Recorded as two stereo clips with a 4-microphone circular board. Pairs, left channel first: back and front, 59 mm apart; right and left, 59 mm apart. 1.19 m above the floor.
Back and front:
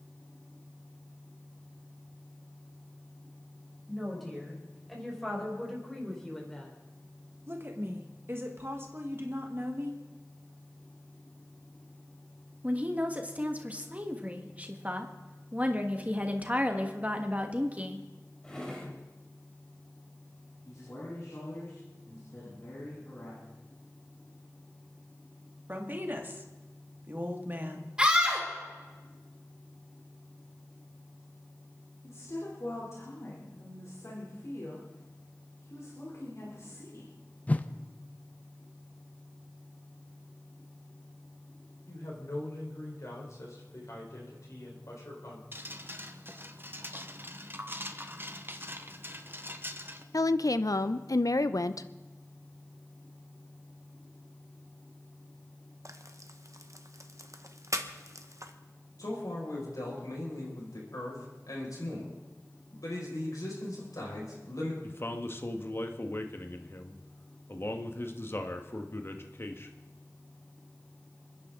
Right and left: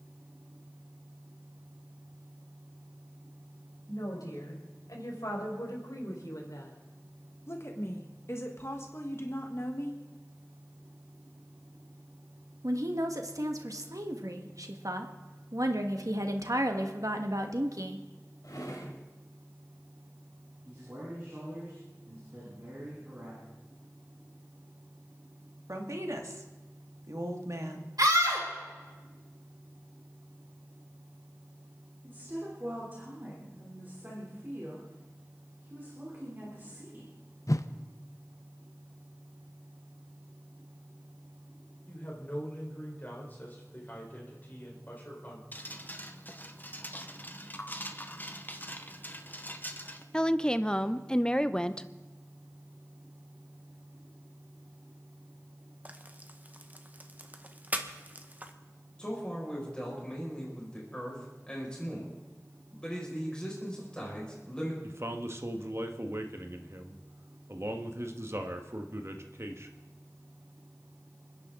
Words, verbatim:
No, dear, and your father would agree with you in that. Look at me. Is it possible you do not know me? When he knows it stands for slavery, she thought, wondering if he had entirely forgotten about Dinky. He squared his shoulders and stood very erect. From Venus, the old man. Ah! Instead of wild thyme in the sunny field, he was looking at the sea. You have no lingering doubts as to the identity and Usher Hunt. Helen came home, and Mary went. So far we've dealt mainly with the Earth and its moon, but is the existence of tides limited? He found the soldier life awakening in him, along with his desire for a good education.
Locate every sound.
3.9 s a woman speaking: 90° right, 5.5 m; by 6.8 s 95° right, 4 m
7.5 s a woman speaking: 45° right, 1.4 m
12.6 s a woman speaking: 70° left, 1.5 m
18.4 s a drawer: 100° right, 3 m
20.6 s a man speaking: 150° left, 9 m
25.7 s a woman speaking: 60° left, 1.9 m
28.0 s a scream: 75° left, 4 m
32.0 s a woman speaking: 145° left, 3 m
37.5 s a whoosh: 115° right, 0.6 m
41.9 s a woman speaking: 150° right, 4 m
45.5 s dripping: 40° right, 0.9 m
50.1 s a woman speaking: 165° right, 0.6 m
55.9 s frying: 30° left, 1.0 m
59.0 s a man speaking: 165° right, 5 m
64.8 s a man speaking: 135° left, 1.3 m